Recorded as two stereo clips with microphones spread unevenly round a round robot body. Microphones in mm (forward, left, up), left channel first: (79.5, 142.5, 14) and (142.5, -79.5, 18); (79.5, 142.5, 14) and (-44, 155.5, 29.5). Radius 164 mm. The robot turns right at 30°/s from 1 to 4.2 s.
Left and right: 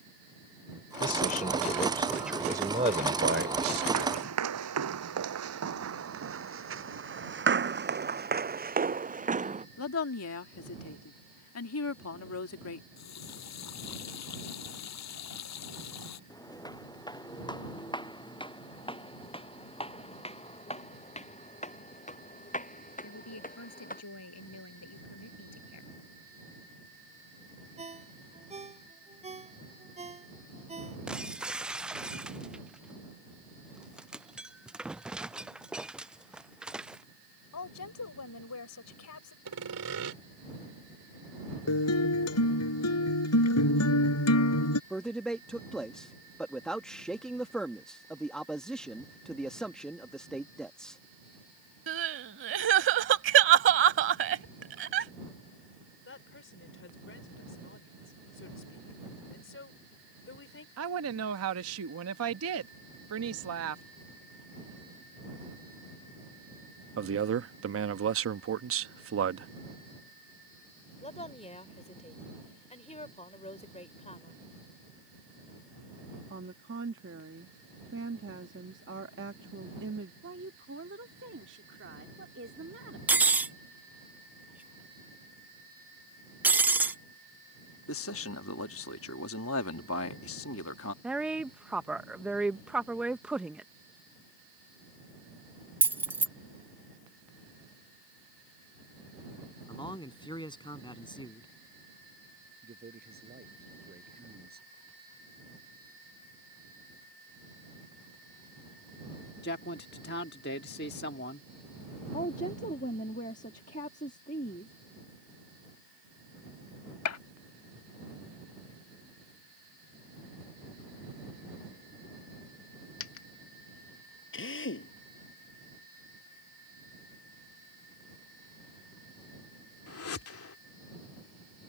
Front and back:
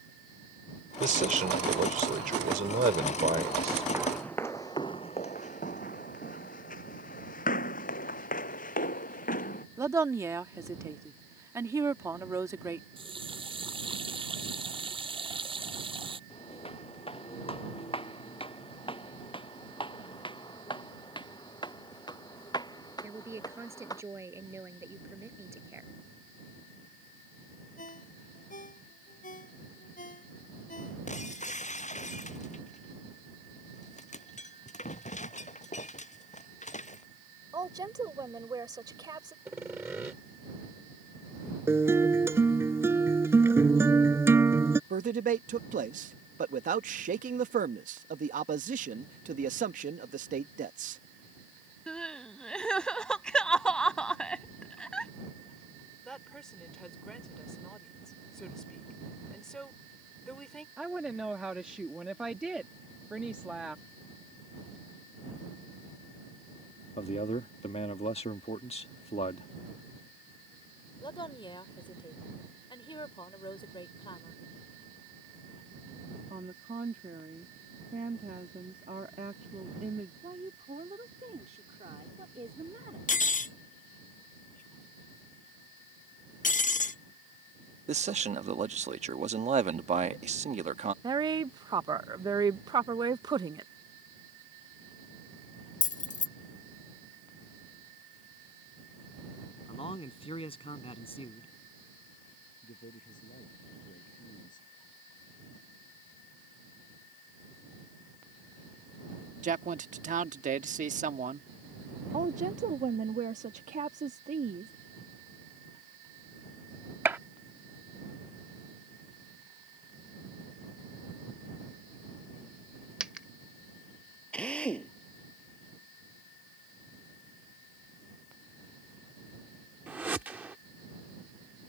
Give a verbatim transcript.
This session of the legislature was enlivened by Laudonnière hesitated, and hereupon arose a great There will be a constant joy in knowing that you permit me to care. All gentlewomen wear such caps. Further debate took place, but without shaking the firmness of the opposition to the assumption of the state debts. Oh, God! That personage has granted us an audience, so to speak, and so, though we think... I wouldn't know how to shoot one if I did. Bernice laughed. Of the other, the man of lesser importance, Flood. Laudonnière hesitated, and hereupon arose a great clamor. On the contrary, phantasms are actual images. Why, you poor little thing, she cried. What is the matter? This session of the legislature was enlivened by a singular con- Very proper, very proper way of putting it. A long and furious combat ensued. He devoted his life to great hands. Jack went to town today to see someone. All gentlewomen wear such caps as these.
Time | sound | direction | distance
1.0 | a man speaking | 160° left | ?
3.9 | running footsteps | 105° right | ?
9.8 | a woman speaking | 105° left | ?
13.0 | a running tap | 130° left | ?
16.3 | footsteps | 30° left | ?
23.0 | a woman speaking | 105° left | ?
27.8 | a ringtone | 15° right | ?
31.1 | breaking glass | 10° left | ?
37.5 | a woman speaking | 115° left | ?
39.5 | sawing | 105° right | ?
41.7 | a guitar | 105° left | ?
44.9 | a man speaking | 165° right | ?
51.9 | crying | 95° right | ?
56.0 | a woman speaking | 80° left | ?
60.8 | a woman speaking | 95° right | ?
67.0 | a man speaking | 55° right | ?
71.0 | a woman speaking | 45° left | ?
76.3 | a woman speaking | 125° right | ?
80.2 | a woman speaking | 125° right | ?
83.1 | cutlery clinking | 10° left | ?
87.9 | a man speaking | 145° left | ?
91.0 | a woman speaking | 160° right | ?
95.8 | keys jangling | 10° left | ?
99.7 | a man speaking | 35° left | ?
102.6 | a man speaking | 30° right | ?
109.4 | a man speaking | 160° left | ?
112.1 | a woman speaking | 170° left | ?
117.0 | a gunshot | 100° left | ?
123.0 | a dropped coin | 95° left | ?
124.3 | a drill | 75° left | ?
129.9 | a whoosh | 95° left | ?